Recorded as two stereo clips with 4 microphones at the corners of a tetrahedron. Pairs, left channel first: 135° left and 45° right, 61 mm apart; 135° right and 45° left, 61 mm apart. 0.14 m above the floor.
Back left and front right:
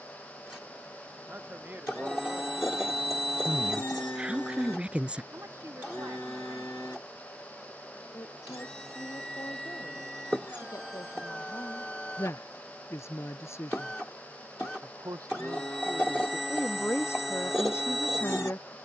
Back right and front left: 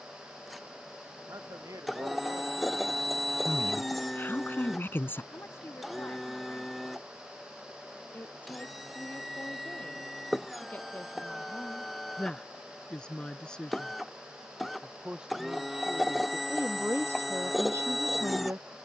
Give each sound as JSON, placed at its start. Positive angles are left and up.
{"t": 1.3, "sound": "a man speaking", "azimuth_deg": 15}
{"t": 3.5, "sound": "a woman speaking", "azimuth_deg": -105}
{"t": 5.3, "sound": "a woman speaking", "azimuth_deg": -85}
{"t": 8.1, "sound": "a woman speaking", "azimuth_deg": 165}
{"t": 12.2, "sound": "a woman speaking", "azimuth_deg": 155}
{"t": 14.8, "sound": "a man speaking", "azimuth_deg": -30}
{"t": 16.5, "sound": "a woman speaking", "azimuth_deg": 90}